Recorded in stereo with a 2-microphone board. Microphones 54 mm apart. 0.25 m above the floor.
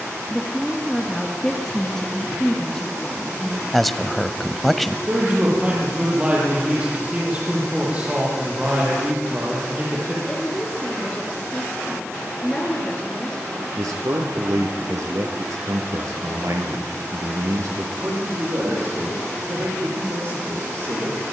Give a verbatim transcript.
The twins are about fifteen to eighteen inches long and As for her complexion, Where do you find a good lively yeast contain a spoonful of salt and rye wheat flour to make it thick? it tastes like a chip's crispy. Many vegetables Historically, because wheat exports from mining, it remains the quality of the recipe. So they keep the recipe secret.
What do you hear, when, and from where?
0.3 s a woman speaking: 10° left (ahead or behind), 2.5 m
3.7 s a man speaking: centre (ahead or behind), 1.0 m
5.1 s a man speaking: 25° right (ahead or behind), 7 m
10.3 s a woman speaking: 15° left (ahead or behind), 5 m
13.8 s a man speaking: 80° right, 4 m
18.0 s a man speaking: 60° right (ahead or behind), 8.5 m